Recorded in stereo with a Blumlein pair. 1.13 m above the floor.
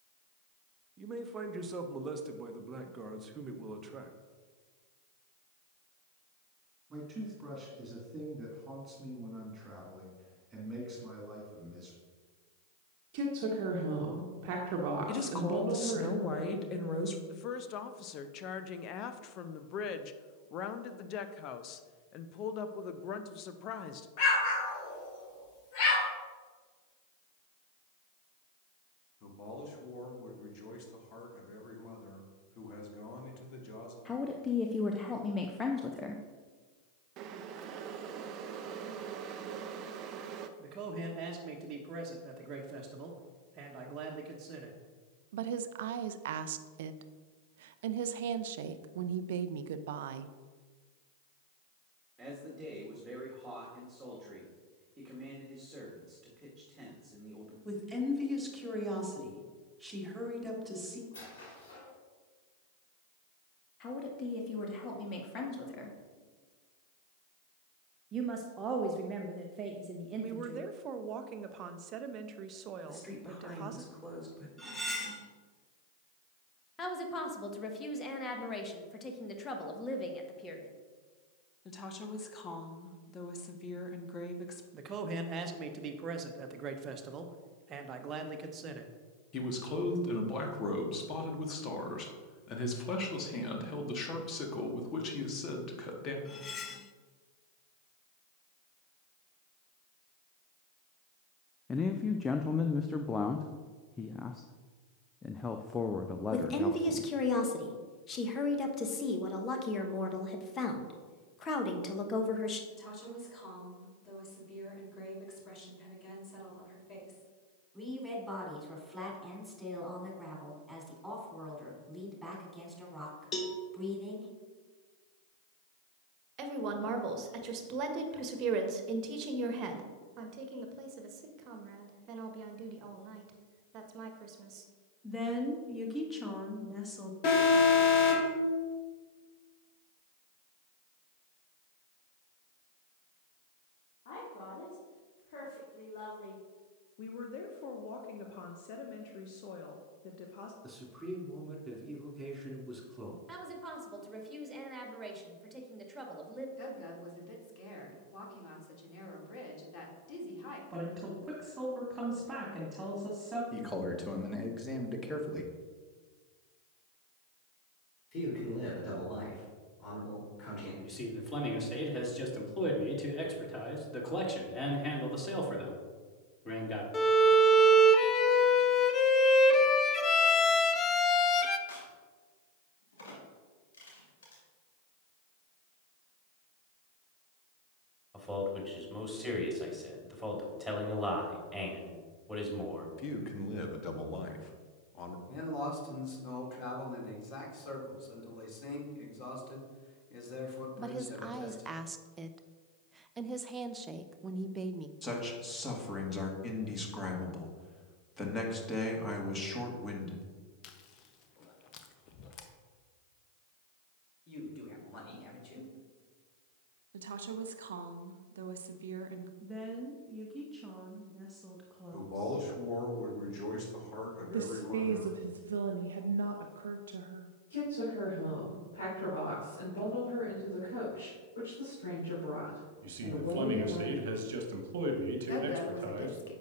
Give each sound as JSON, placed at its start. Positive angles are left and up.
{"t": 1.0, "sound": "a man speaking", "azimuth_deg": -20, "distance_m": 1.1}
{"t": 6.9, "sound": "a man speaking", "azimuth_deg": -15, "distance_m": 2.5}
{"t": 13.1, "sound": "a woman speaking", "azimuth_deg": -45, "distance_m": 1.1}
{"t": 15.1, "sound": "a woman speaking", "azimuth_deg": 25, "distance_m": 1.5}
{"t": 17.3, "sound": "a woman speaking", "azimuth_deg": 35, "distance_m": 0.6}
{"t": 24.2, "sound": "an explosion", "azimuth_deg": 50, "distance_m": 2.5}
{"t": 29.2, "sound": "a man speaking", "azimuth_deg": 40, "distance_m": 2.0}
{"t": 34.0, "sound": "a woman speaking", "azimuth_deg": 15, "distance_m": 0.7}
{"t": 37.2, "sound": "boiling", "azimuth_deg": -35, "distance_m": 0.7}
{"t": 40.6, "sound": "a man speaking", "azimuth_deg": -30, "distance_m": 1.2}
{"t": 45.3, "sound": "a woman speaking", "azimuth_deg": -55, "distance_m": 0.5}
{"t": 52.2, "sound": "a man speaking", "azimuth_deg": -10, "distance_m": 1.8}
{"t": 57.6, "sound": "a woman speaking", "azimuth_deg": -5, "distance_m": 2.5}
{"t": 61.1, "sound": "a squeak", "azimuth_deg": 65, "distance_m": 2.5}
{"t": 63.8, "sound": "a woman speaking", "azimuth_deg": 35, "distance_m": 2.0}
{"t": 68.1, "sound": "a woman speaking", "azimuth_deg": -25, "distance_m": 0.9}
{"t": 70.2, "sound": "a woman speaking", "azimuth_deg": -35, "distance_m": 0.8}
{"t": 72.9, "sound": "a woman speaking", "azimuth_deg": 5, "distance_m": 3.5}
{"t": 74.6, "sound": "cutlery clinking", "azimuth_deg": 0, "distance_m": 1.7}
{"t": 76.8, "sound": "a woman speaking", "azimuth_deg": 20, "distance_m": 1.4}
{"t": 81.7, "sound": "a woman speaking", "azimuth_deg": 25, "distance_m": 1.3}
{"t": 84.7, "sound": "a man speaking", "azimuth_deg": -30, "distance_m": 1.0}
{"t": 89.3, "sound": "a man speaking", "azimuth_deg": 30, "distance_m": 1.6}
{"t": 96.2, "sound": "cutlery clinking", "azimuth_deg": 20, "distance_m": 0.6}
{"t": 101.7, "sound": "a man speaking", "azimuth_deg": 15, "distance_m": 0.5}
{"t": 106.3, "sound": "a woman speaking", "azimuth_deg": 25, "distance_m": 1.2}
{"t": 112.7, "sound": "a woman speaking", "azimuth_deg": 30, "distance_m": 3.5}
{"t": 117.7, "sound": "a woman speaking", "azimuth_deg": 0, "distance_m": 3.5}
{"t": 123.3, "sound": "a cowbell", "azimuth_deg": 20, "distance_m": 1.2}
{"t": 126.4, "sound": "a woman speaking", "azimuth_deg": -35, "distance_m": 1.4}
{"t": 130.2, "sound": "a woman speaking", "azimuth_deg": -40, "distance_m": 1.3}
{"t": 135.0, "sound": "a woman speaking", "azimuth_deg": 10, "distance_m": 1.9}
{"t": 137.2, "sound": "an alarm", "azimuth_deg": 50, "distance_m": 3.5}
{"t": 144.1, "sound": "a woman speaking", "azimuth_deg": 55, "distance_m": 2.5}
{"t": 147.0, "sound": "a woman speaking", "azimuth_deg": 45, "distance_m": 0.9}
{"t": 150.6, "sound": "a man speaking", "azimuth_deg": -10, "distance_m": 3.0}
{"t": 153.3, "sound": "a woman speaking", "azimuth_deg": -10, "distance_m": 2.0}
{"t": 156.6, "sound": "a woman speaking", "azimuth_deg": 40, "distance_m": 2.5}
{"t": 160.7, "sound": "a woman speaking", "azimuth_deg": -15, "distance_m": 2.0}
{"t": 163.5, "sound": "a man speaking", "azimuth_deg": 15, "distance_m": 1.6}
{"t": 168.1, "sound": "a man speaking", "azimuth_deg": 30, "distance_m": 3.5}
{"t": 170.8, "sound": "a man speaking", "azimuth_deg": 20, "distance_m": 3.0}
{"t": 176.9, "sound": "a violin", "azimuth_deg": 20, "distance_m": 0.8}
{"t": 181.7, "sound": "a crack", "azimuth_deg": 70, "distance_m": 2.0}
{"t": 188.1, "sound": "a man speaking", "azimuth_deg": 5, "distance_m": 4.0}
{"t": 193.0, "sound": "a man speaking", "azimuth_deg": 35, "distance_m": 1.5}
{"t": 195.3, "sound": "a man speaking", "azimuth_deg": 40, "distance_m": 2.5}
{"t": 200.8, "sound": "a woman speaking", "azimuth_deg": -15, "distance_m": 0.7}
{"t": 205.0, "sound": "a man speaking", "azimuth_deg": 15, "distance_m": 2.0}
{"t": 210.6, "sound": "chewing", "azimuth_deg": 35, "distance_m": 0.9}
{"t": 214.3, "sound": "a man speaking", "azimuth_deg": 40, "distance_m": 3.0}
{"t": 216.9, "sound": "a woman speaking", "azimuth_deg": -65, "distance_m": 0.7}
{"t": 219.4, "sound": "a woman speaking", "azimuth_deg": -5, "distance_m": 1.2}
{"t": 221.9, "sound": "a man speaking", "azimuth_deg": 40, "distance_m": 3.5}
{"t": 224.3, "sound": "a woman speaking", "azimuth_deg": -65, "distance_m": 0.5}
{"t": 227.5, "sound": "a woman speaking", "azimuth_deg": 65, "distance_m": 4.0}
{"t": 232.8, "sound": "a man speaking", "azimuth_deg": -60, "distance_m": 1.3}
{"t": 235.3, "sound": "a woman speaking", "azimuth_deg": 60, "distance_m": 1.6}